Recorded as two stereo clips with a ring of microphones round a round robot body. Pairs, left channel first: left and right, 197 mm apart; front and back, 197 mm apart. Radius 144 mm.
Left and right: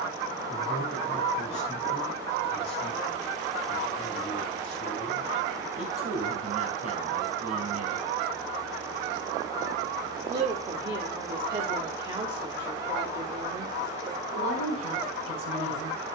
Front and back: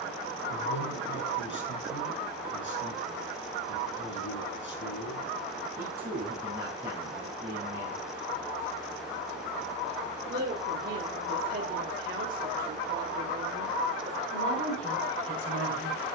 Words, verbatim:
You want to help you sleeping or sleep uh, when you are sleeping? It could, but not him. It would be me. Good for him. His head down counselor should probably warn him. Why don't you just get some help?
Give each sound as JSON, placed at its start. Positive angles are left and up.
{"t": 0.5, "sound": "a man speaking", "azimuth_deg": 20, "distance_m": 5.0}
{"t": 5.8, "sound": "a man speaking", "azimuth_deg": -100, "distance_m": 3.0}
{"t": 10.3, "sound": "a woman speaking", "azimuth_deg": -150, "distance_m": 1.8}
{"t": 14.3, "sound": "a woman speaking", "azimuth_deg": -65, "distance_m": 4.5}